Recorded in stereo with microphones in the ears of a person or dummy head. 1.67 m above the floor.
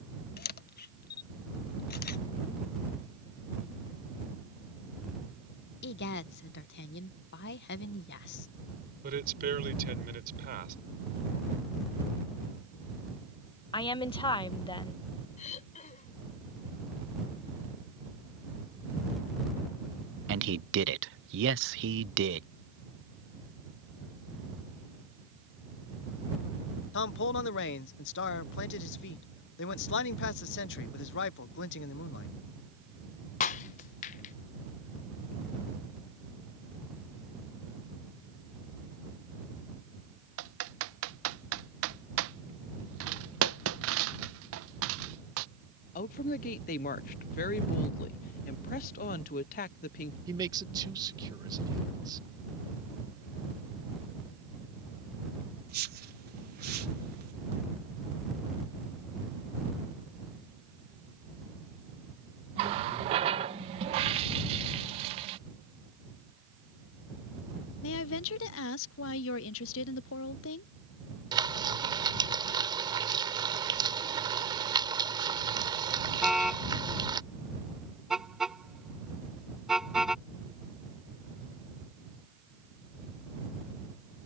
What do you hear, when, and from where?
0.4 s a camera shutter: 50° left (ahead or behind)
5.8 s a woman speaking: 60° left (ahead or behind)
9.0 s a man speaking: 45° right (ahead or behind)
13.7 s a woman speaking: 25° left (ahead or behind)
15.4 s throat clearing: 40° left (ahead or behind)
20.3 s a man speaking: 60° right (ahead or behind)
26.9 s a man speaking: 65° left (ahead or behind)
33.4 s breaking glass: 30° left (ahead or behind)
40.4 s typing on a keyboard: 65° right (ahead or behind)
46.0 s a woman speaking: 30° left (ahead or behind)
50.3 s a man speaking: 20° right (ahead or behind)
55.7 s a whoosh: 45° right (ahead or behind)
62.6 s a running tap: 30° right (ahead or behind)
67.8 s a woman speaking: 70° left (ahead or behind)
71.3 s frying: 25° right (ahead or behind)
76.2 s a car horn: 5° right (ahead or behind)